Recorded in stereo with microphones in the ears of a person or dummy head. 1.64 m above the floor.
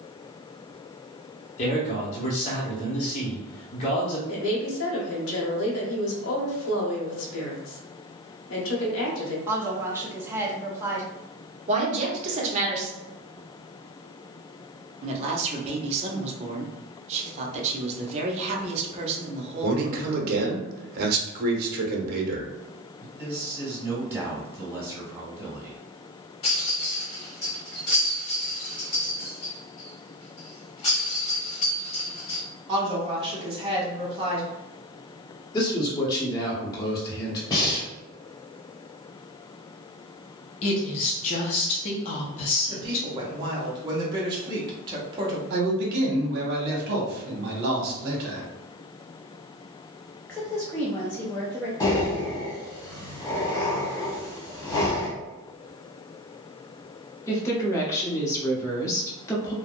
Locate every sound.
1.6 s a man speaking: 40° left (ahead or behind), 0.9 m
4.3 s a woman speaking: 80° left, 1.2 m
9.5 s a woman speaking: 15° right (ahead or behind), 0.8 m
11.7 s a woman speaking: 40° right (ahead or behind), 1.0 m
15.0 s a man speaking: 40° right (ahead or behind), 0.7 m
19.6 s a man speaking: 60° right (ahead or behind), 0.9 m
23.0 s a man speaking: 15° right (ahead or behind), 1.9 m
26.4 s a rattle: 20° left (ahead or behind), 0.5 m
32.7 s a woman speaking: 30° right (ahead or behind), 1.4 m
35.5 s a man speaking: 25° left (ahead or behind), 1.0 m
37.5 s breathing: 20° left (ahead or behind), 1.1 m
40.6 s a woman speaking: 40° left (ahead or behind), 0.8 m
42.7 s a woman speaking: 30° right (ahead or behind), 0.8 m
45.5 s a man speaking: 65° right (ahead or behind), 1.2 m
50.3 s a woman speaking: 10° left (ahead or behind), 0.6 m
51.8 s breathing: 20° left (ahead or behind), 1.3 m
57.3 s a woman speaking: 20° left (ahead or behind), 0.8 m